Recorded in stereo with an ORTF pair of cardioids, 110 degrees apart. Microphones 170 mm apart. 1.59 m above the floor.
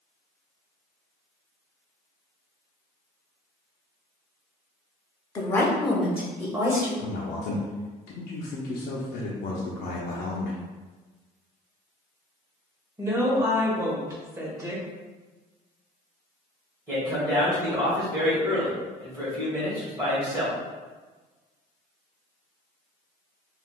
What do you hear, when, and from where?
5.3 s a woman speaking: 25° left, 0.9 m; by 6.9 s 20° right, 1.8 m
7.0 s a man speaking: 70° left, 0.6 m
13.0 s a woman speaking: 15° right, 1.1 m
16.9 s a man speaking: 20° right, 1.5 m